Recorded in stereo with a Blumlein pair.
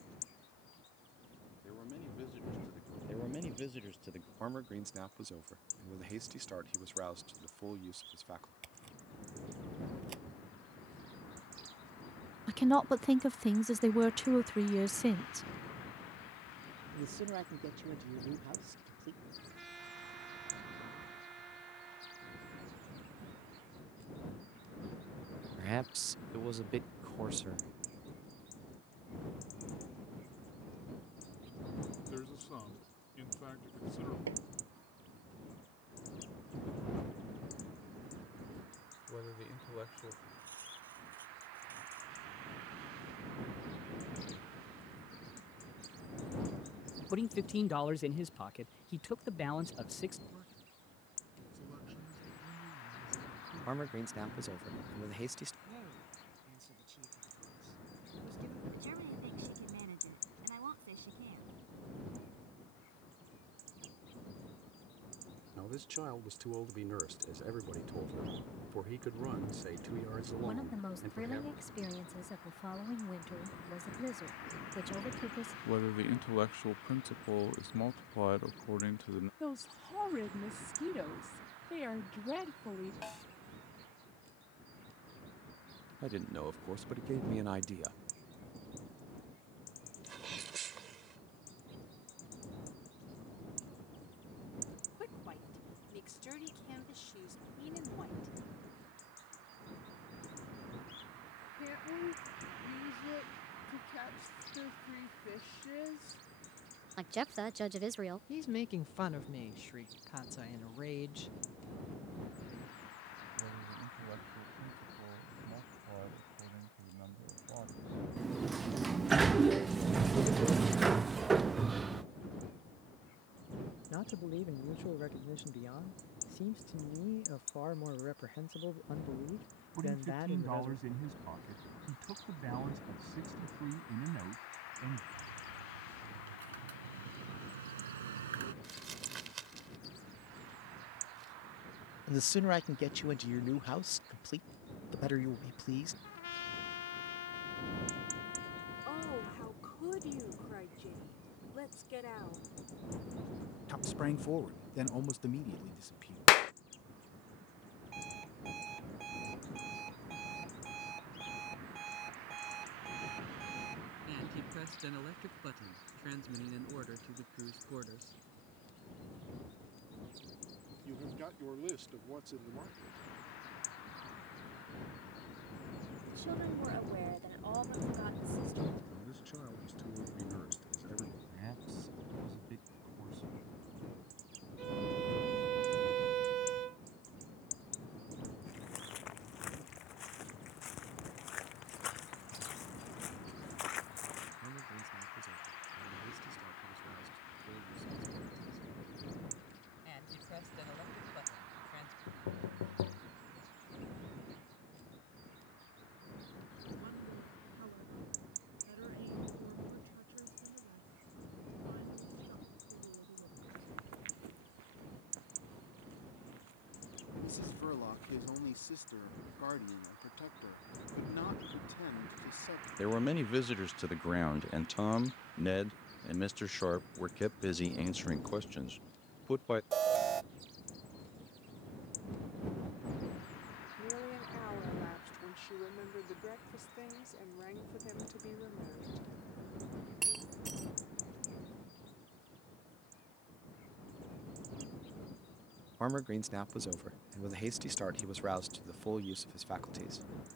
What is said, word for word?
There were many visitors to the There were many visitors to the Farmer Green's nap was over, and with a hasty start he was roused to the full use of his faculty. I cannot but think of things as they were two or three years since. The sooner I can get you into your new house, the complete. Perhaps it was a bit coarser. There's a sum, in fact, considerable. Whether the intellectual... Putting fifteen dollars in his pocket, he took the balance of six... Farmer Green's nap was over, and with a hasty... St Nay, answered the chief of the force. Germany thinks she can manage it, and I won't say she can't. Now this child was too old to be nursed, as everybody told her, for he could run, say, two yards alone. One of the most thrilling experiences of the following winter was a blizzard, which overtook us. Whether the intellectual principle is multiplied according to the... Those horrid mosquitoes, they are dreadfully... I didn't know, of course, but it gave me an idea. Quick White makes sturdy canvas shoes clean and white. Can't we use it to catch the three fishes? Like Jephthah, judge of Israel. He's making fun of me, shrieked Katza in a rage. Not to believe in mutual recognition beyond seems to me a far more reprehensible unbelief Putting than that in the dollars in his pocket, he took the balance of sixty-three in a note and... And the sooner I can get you into your new house, complete, the better you will be pleased. Oh, how could you, cried Jane. Let's get out. Top sprang forward, then almost immediately disappeared. And he pressed an electric button, transmitting an order to the crew's quarters. You have got your list of what's in the market. The children were aware that an all but forgotten sister... Now this child was too old to be nursed, as everyone. Perhaps it was a bit coarser. Farmer Green's nap was over, and in a hasty start he was roused to full use of his faculties. And he pressed an electric button, transferring. Missus Verloc, his only sister, guardian, and protector, could not pretend to set... There were many visitors to the ground, and Tom, Ned, and Mister Sharp were kept busy answering questions put by... Nearly an hour elapsed when she remembered the breakfast things and rang for them to be removed. Farmer Green's nap was over, and with a hasty start he was roused to the full use of his faculties.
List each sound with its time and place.
1.6 s a man speaking: 35° left
3.1 s a man speaking: straight ahead
4.4 s a man speaking: 25° right
8.6 s a camera shutter: 30° right
12.5 s a woman speaking: 5° right
16.9 s a man speaking: 50° right
19.4 s a trumpet: 10° right
25.6 s a man speaking: 30° right
32.1 s a man speaking: 20° left
34.3 s hammering: 70° right
39.1 s a man speaking: 10° left
40.4 s cutlery clinking: 70° right
47.1 s a man speaking: 20° left
50.3 s a man speaking: 25° right
53.7 s a man speaking: 5° right
55.6 s a man speaking: 30° right
58.7 s a woman speaking: 65° right
65.6 s a man speaking: 40° right
70.4 s a woman speaking: 10° left
75.7 s a man speaking: 55° left
79.4 s a woman speaking: 5° left
83.0 s a snare drum: 10° left
86.0 s a man speaking: 30° right
90.0 s a sneeze: 25° right
95.0 s a woman speaking: 35° left
101.6 s a woman speaking: 50° left
107.0 s a woman speaking: 25° right
108.3 s a woman speaking: 30° left
113.4 s a man speaking: 50° right
118.2 s a sliding door: 15° right
123.9 s a man speaking: 50° left
129.8 s a man speaking: 40° right
135.1 s a microwave: 60° right
138.6 s crumpling: 30° right
142.1 s a man speaking: 50° left
146.0 s a trumpet: 60° left
148.8 s a woman speaking: 45° left
153.7 s a man speaking: 35° left
156.3 s a clap: 40° left
157.9 s an alarm clock: 25° right
164.1 s a man speaking: 45° right
170.8 s a man speaking: 30° right
176.1 s a woman speaking: 65° right
178.9 s a man speaking: 5° left
181.3 s a man speaking: 30° right
184.6 s a violin: 35° right
188.4 s footsteps: 35° left
194.4 s a man speaking: 40° right
199.8 s a man speaking: 40° left
202.1 s knocking: 60° left
206.8 s a woman speaking: 65° right
213.4 s footsteps: 50° right
217.2 s a man speaking: 70° left
222.8 s a man speaking: 5° left
229.7 s an alarm: 25° right
233.8 s a woman speaking: 40° left
240.0 s breaking glass: 15° right
245.8 s a man speaking: 10° right